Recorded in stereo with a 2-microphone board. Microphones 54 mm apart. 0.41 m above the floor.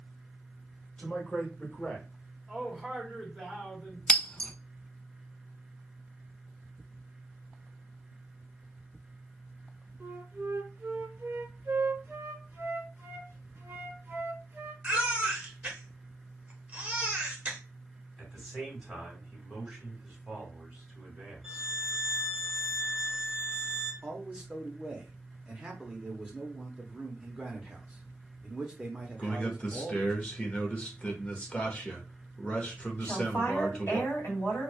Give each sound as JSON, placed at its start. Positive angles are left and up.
{"t": 1.0, "sound": "a man speaking", "side_deg": 15, "distance_m": 1.4}
{"t": 2.5, "sound": "a man speaking", "side_deg": 0, "distance_m": 1.3}
{"t": 4.1, "sound": "breaking glass", "side_deg": 20, "distance_m": 0.5}
{"t": 10.0, "sound": "a flute", "side_deg": -40, "distance_m": 0.7}
{"t": 14.8, "sound": "a baby crying", "side_deg": -25, "distance_m": 0.9}
{"t": 18.2, "sound": "a man speaking", "side_deg": -5, "distance_m": 1.7}
{"t": 21.4, "sound": "a violin", "side_deg": -5, "distance_m": 1.4}
{"t": 24.0, "sound": "a man speaking", "side_deg": -15, "distance_m": 0.8}
{"t": 29.2, "sound": "a man speaking", "side_deg": 25, "distance_m": 0.9}
{"t": 33.0, "sound": "a woman speaking", "side_deg": 35, "distance_m": 1.7}